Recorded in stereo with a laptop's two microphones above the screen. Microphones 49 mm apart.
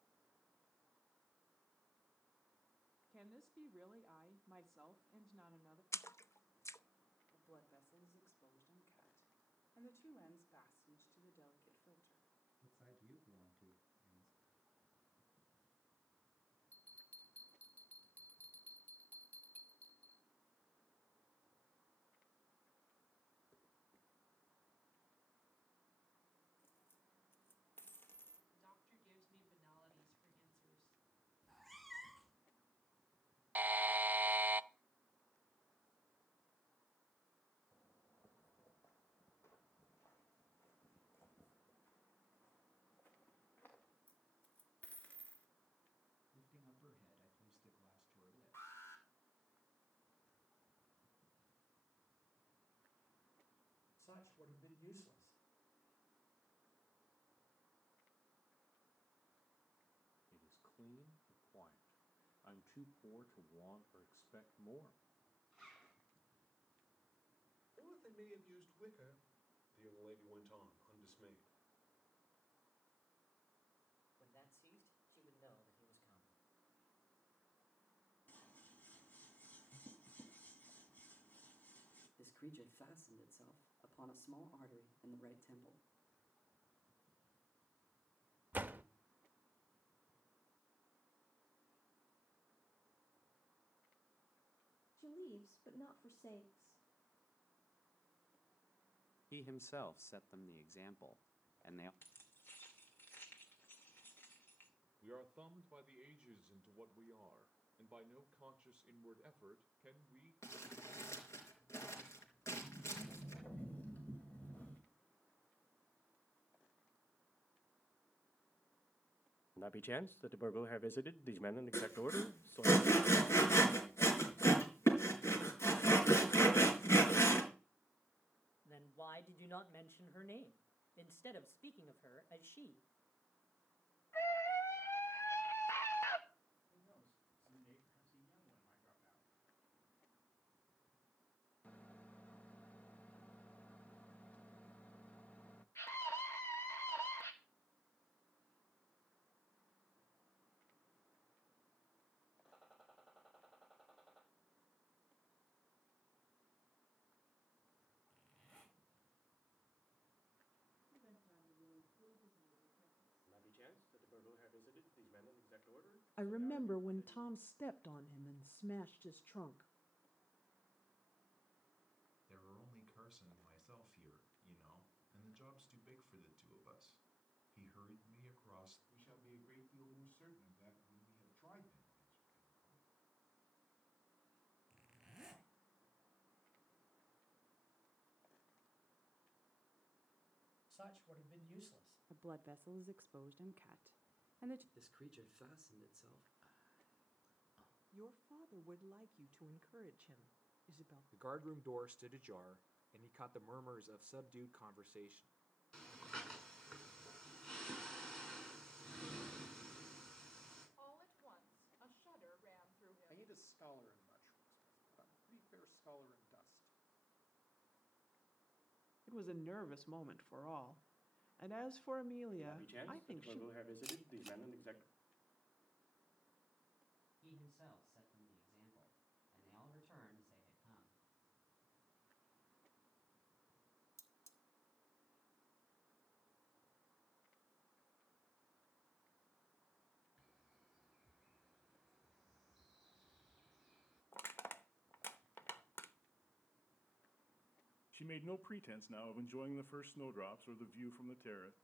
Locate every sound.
3.1 s a woman speaking: 5° left (ahead or behind), 1.2 m
5.9 s a splash: 70° left (ahead or behind), 0.5 m
7.3 s a woman speaking: 65° left (ahead or behind), 3.5 m
12.6 s a man speaking: centre (ahead or behind), 10 m
16.7 s a bell: 35° left (ahead or behind), 1.6 m
23.5 s a dropped coin: 50° left (ahead or behind), 1.8 m
28.5 s a woman speaking: 15° left (ahead or behind), 7.5 m
31.4 s a cat meowing: centre (ahead or behind), 0.6 m
33.5 s a buzzer: 35° right (ahead or behind), 0.6 m
37.7 s footsteps: 45° left (ahead or behind), 1.8 m
44.1 s a dropped coin: 30° left (ahead or behind), 3 m
46.3 s a man speaking: 5° right (ahead or behind), 8 m
48.5 s an alarm: 60° left (ahead or behind), 4.5 m
54.0 s a man speaking: 85° left, 4.5 m
60.3 s a man speaking: 65° left (ahead or behind), 0.8 m
65.5 s a zipper: 10° left (ahead or behind), 9 m
67.8 s a man speaking: 10° left (ahead or behind), 4.5 m
74.2 s a man speaking: 55° left (ahead or behind), 4 m
78.3 s scissors: 35° left (ahead or behind), 2.5 m
82.2 s a man speaking: 50° left (ahead or behind), 2.0 m
88.5 s a door slam: 40° right (ahead or behind), 0.6 m
95.0 s a woman speaking: 85° left, 1.6 m
99.3 s a man speaking: 60° left (ahead or behind), 0.6 m
102.0 s keys jangling: 45° left (ahead or behind), 2 m
105.0 s a man speaking: 25° right (ahead or behind), 0.8 m
110.4 s crumpling: 75° left (ahead or behind), 4 m
112.6 s a sliding door: 35° left (ahead or behind), 6 m
119.6 s a man speaking: 50° left (ahead or behind), 0.7 m
121.7 s sawing: 65° left (ahead or behind), 4.5 m
128.7 s a woman speaking: 55° left (ahead or behind), 1.3 m
134.1 s a scream: 65° left (ahead or behind), 1.7 m
136.7 s a man speaking: 20° left (ahead or behind), 8 m
141.6 s a microwave: 30° left (ahead or behind), 0.9 m
145.8 s a scream: 60° left (ahead or behind), 2.5 m
152.4 s a gunshot: 5° left (ahead or behind), 6 m
158.1 s a zipper: 15° left (ahead or behind), 7 m
160.9 s a woman speaking: 5° right (ahead or behind), 10 m
163.3 s a man speaking: 40° left (ahead or behind), 3.5 m
166.2 s a woman speaking: 40° left (ahead or behind), 0.6 m
172.3 s a man speaking: 5° right (ahead or behind), 4.5 m
178.9 s a man speaking: 30° left (ahead or behind), 7.5 m
184.7 s a zipper: 5° right (ahead or behind), 5.5 m
190.7 s a man speaking: 5° left (ahead or behind), 5.5 m
192.1 s a woman speaking: 35° right (ahead or behind), 0.6 m
194.8 s a man speaking: 10° right (ahead or behind), 4 m
196.4 s whispering: 5° right (ahead or behind), 6.5 m
197.9 s a woman speaking: 25° right (ahead or behind), 0.6 m
201.1 s a man speaking: 25° right (ahead or behind), 0.8 m
205.7 s breathing: 15° left (ahead or behind), 7 m
210.8 s a woman speaking: 45° left (ahead or behind), 4 m
213.1 s a man speaking: 65° left (ahead or behind), 2.5 m
219.1 s a woman speaking: 20° left (ahead or behind), 0.8 m
222.4 s a man speaking: 35° left (ahead or behind), 2 m
223.8 s a camera shutter: 5° right (ahead or behind), 0.8 m
227.2 s a man speaking: 10° left (ahead or behind), 7 m
234.0 s cutlery clinking: 75° left (ahead or behind), 1.7 m
240.2 s a bird: 5° left (ahead or behind), 6.5 m
244.1 s crushing: 50° left (ahead or behind), 0.9 m
247.9 s a man speaking: 45° left (ahead or behind), 0.7 m